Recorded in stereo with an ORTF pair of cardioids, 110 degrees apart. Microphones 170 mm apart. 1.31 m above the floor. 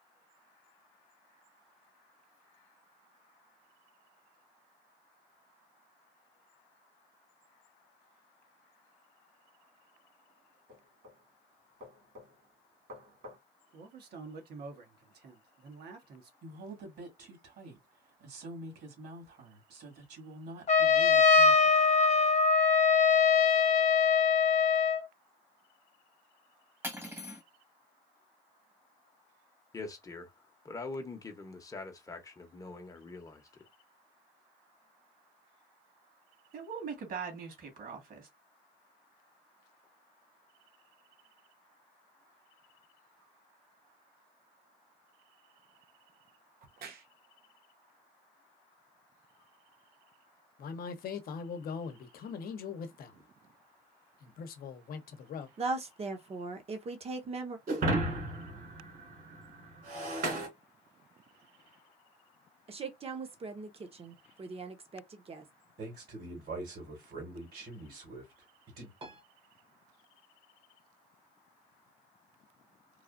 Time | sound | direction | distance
10.7 | knocking | 55° right | 2 m
13.7 | a man speaking | 65° right | 1.2 m
16.4 | a woman speaking | 60° right | 2 m
20.7 | a trumpet | 40° left | 0.8 m
26.8 | cutlery clinking | 15° right | 1.1 m
29.7 | a man speaking | 20° left | 0.9 m
36.5 | a woman speaking | 55° right | 1.8 m
46.6 | a crack | 60° right | 0.8 m
50.6 | a man speaking | 55° left | 0.8 m
55.6 | a woman speaking | 35° right | 0.9 m
57.7 | breaking glass | 60° right | 2 m
62.7 | a woman speaking | 35° right | 0.9 m
65.8 | a man speaking | 60° right | 2.0 m
69.0 | a piano | 30° right | 1.1 m